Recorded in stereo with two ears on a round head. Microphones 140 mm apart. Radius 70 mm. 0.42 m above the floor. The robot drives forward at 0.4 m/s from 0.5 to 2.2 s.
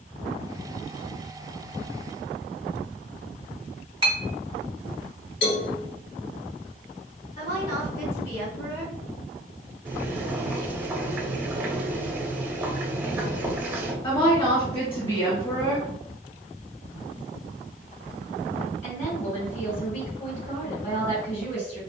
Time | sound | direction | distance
4.0 | a clink | 30° right (ahead or behind) | 0.9 m
5.4 | a cowbell | 75° left (ahead or behind) | 1.8 m
7.4 | a woman speaking | 55° left (ahead or behind) | 2 m
9.8 | boiling | 15° right (ahead or behind) | 1.3 m
14.0 | a woman speaking | 35° left (ahead or behind) | 1.2 m
18.8 | a woman speaking | 60° left (ahead or behind) | 2 m